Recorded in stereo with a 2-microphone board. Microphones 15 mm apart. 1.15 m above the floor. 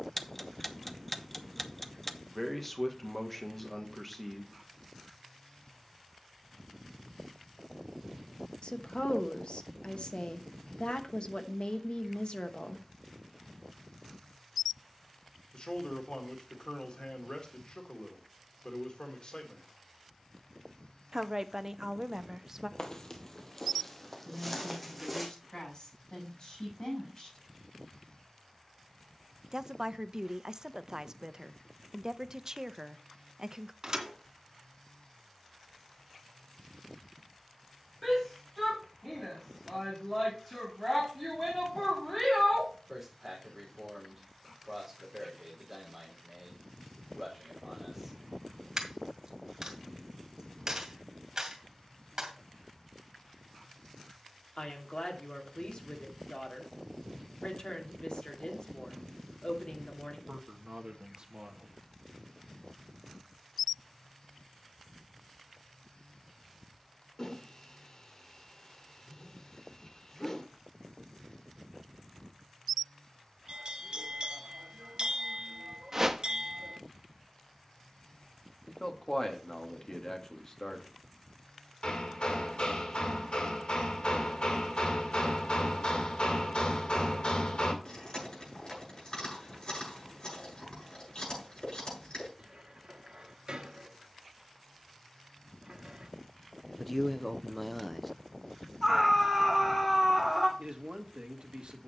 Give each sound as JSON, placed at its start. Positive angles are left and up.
{"t": 0.2, "sound": "ticking", "side_deg": 10, "distance_m": 0.8}
{"t": 2.3, "sound": "a man speaking", "side_deg": 15, "distance_m": 1.3}
{"t": 8.6, "sound": "a woman speaking", "side_deg": 80, "distance_m": 1.1}
{"t": 15.5, "sound": "a man speaking", "side_deg": 55, "distance_m": 1.7}
{"t": 21.1, "sound": "a woman speaking", "side_deg": -25, "distance_m": 0.6}
{"t": 22.8, "sound": "footsteps", "side_deg": 45, "distance_m": 1.6}
{"t": 24.2, "sound": "a woman speaking", "side_deg": 60, "distance_m": 7.0}
{"t": 29.5, "sound": "a woman speaking", "side_deg": -35, "distance_m": 0.5}
{"t": 33.8, "sound": "a thud", "side_deg": -40, "distance_m": 2.5}
{"t": 38.0, "sound": "a shout", "side_deg": 20, "distance_m": 3.0}
{"t": 42.9, "sound": "a man speaking", "side_deg": -15, "distance_m": 4.5}
{"t": 48.8, "sound": "a dropped coin", "side_deg": -30, "distance_m": 2.5}
{"t": 54.6, "sound": "a woman speaking", "side_deg": 60, "distance_m": 2.5}
{"t": 60.3, "sound": "a man speaking", "side_deg": -60, "distance_m": 1.4}
{"t": 67.2, "sound": "a whoosh", "side_deg": 35, "distance_m": 1.0}
{"t": 73.5, "sound": "a bell", "side_deg": -65, "distance_m": 1.2}
{"t": 75.9, "sound": "a whoosh", "side_deg": -30, "distance_m": 0.8}
{"t": 78.7, "sound": "a man speaking", "side_deg": 40, "distance_m": 1.7}
{"t": 81.8, "sound": "hammering", "side_deg": 75, "distance_m": 1.8}
{"t": 87.8, "sound": "chewing", "side_deg": 55, "distance_m": 7.5}
{"t": 92.4, "sound": "a cupboard door", "side_deg": -65, "distance_m": 1.2}
{"t": 96.8, "sound": "a man speaking", "side_deg": 10, "distance_m": 0.6}
{"t": 98.8, "sound": "a scream", "side_deg": 5, "distance_m": 4.5}
{"t": 100.6, "sound": "a man speaking", "side_deg": -75, "distance_m": 1.8}